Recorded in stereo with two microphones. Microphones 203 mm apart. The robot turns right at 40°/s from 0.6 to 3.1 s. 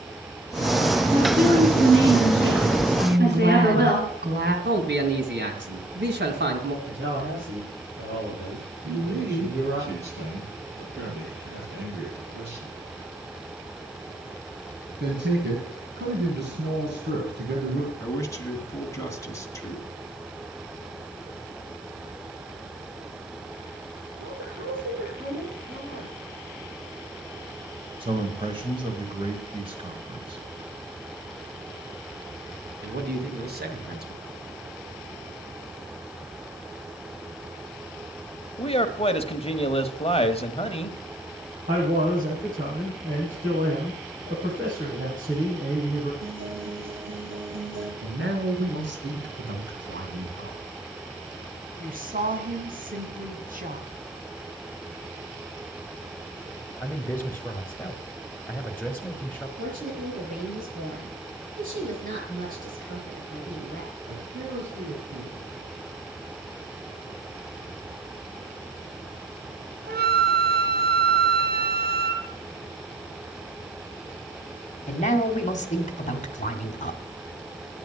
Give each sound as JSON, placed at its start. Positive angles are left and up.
{"t": 1.1, "sound": "a woman speaking", "azimuth_deg": -140, "distance_m": 3.0}
{"t": 3.0, "sound": "a woman speaking", "side_deg": -55, "distance_m": 3.0}
{"t": 4.7, "sound": "a man speaking", "side_deg": -60, "distance_m": 2.5}
{"t": 6.8, "sound": "a man speaking", "side_deg": -65, "distance_m": 7.0}
{"t": 8.8, "sound": "a man speaking", "side_deg": -55, "distance_m": 8.0}
{"t": 15.0, "sound": "a man speaking", "side_deg": -60, "distance_m": 3.0}
{"t": 18.0, "sound": "a man speaking", "side_deg": 15, "distance_m": 2.5}
{"t": 24.2, "sound": "a woman speaking", "side_deg": -70, "distance_m": 7.5}
{"t": 28.0, "sound": "a man speaking", "side_deg": -25, "distance_m": 1.5}
{"t": 32.8, "sound": "a man speaking", "side_deg": -55, "distance_m": 2.5}
{"t": 38.6, "sound": "a man speaking", "side_deg": 30, "distance_m": 1.2}
{"t": 41.7, "sound": "a man speaking", "side_deg": -40, "distance_m": 9.0}
{"t": 46.2, "sound": "a guitar", "side_deg": -75, "distance_m": 5.0}
{"t": 48.0, "sound": "a man speaking", "side_deg": -65, "distance_m": 3.0}
{"t": 51.8, "sound": "a woman speaking", "side_deg": -45, "distance_m": 2.0}
{"t": 56.8, "sound": "a man speaking", "side_deg": 10, "distance_m": 1.4}
{"t": 59.6, "sound": "a woman speaking", "side_deg": -40, "distance_m": 6.5}
{"t": 64.1, "sound": "a man speaking", "side_deg": -35, "distance_m": 6.5}
{"t": 69.9, "sound": "a flute", "side_deg": -55, "distance_m": 2.0}
{"t": 74.9, "sound": "a man speaking", "side_deg": 35, "distance_m": 1.8}